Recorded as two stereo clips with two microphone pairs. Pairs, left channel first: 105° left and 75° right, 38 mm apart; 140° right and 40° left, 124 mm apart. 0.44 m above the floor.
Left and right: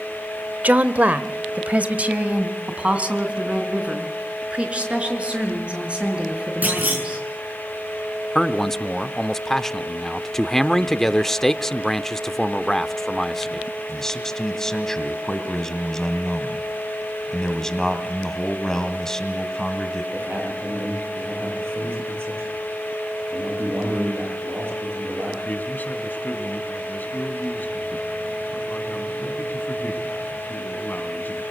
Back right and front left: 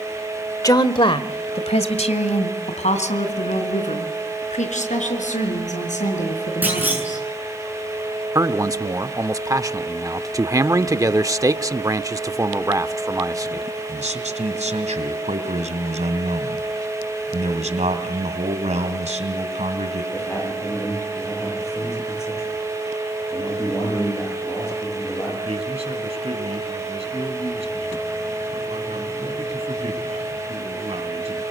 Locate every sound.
0.6 s a woman speaking: 90° right, 1.1 m; by 7.2 s 135° right, 7.5 m
6.6 s a clunk: 40° right, 6 m
8.3 s a man speaking: 35° left, 0.7 m
13.9 s a man speaking: 25° left, 2.5 m
20.1 s a man speaking: 75° right, 10 m
25.4 s a man speaking: 70° left, 3.5 m